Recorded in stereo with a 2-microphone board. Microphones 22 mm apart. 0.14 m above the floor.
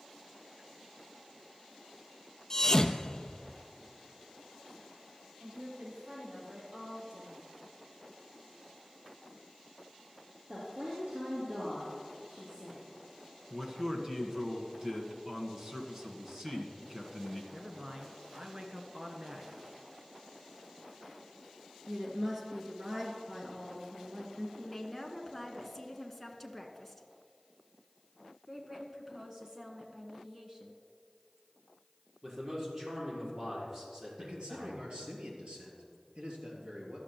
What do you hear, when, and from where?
2.5 s a thud: 30° left (ahead or behind), 0.7 m
5.4 s a woman speaking: 65° right (ahead or behind), 4.5 m
10.5 s a woman speaking: 50° right (ahead or behind), 3 m
13.5 s a man speaking: 25° right (ahead or behind), 1.6 m
17.5 s a man speaking: 25° right (ahead or behind), 1.6 m
21.9 s a woman speaking: 15° right (ahead or behind), 2.5 m
24.6 s a woman speaking: 5° left (ahead or behind), 1.2 m
28.5 s a woman speaking: 20° right (ahead or behind), 1.5 m
32.2 s a man speaking: 25° right (ahead or behind), 4.5 m
34.2 s a man speaking: 55° right (ahead or behind), 3 m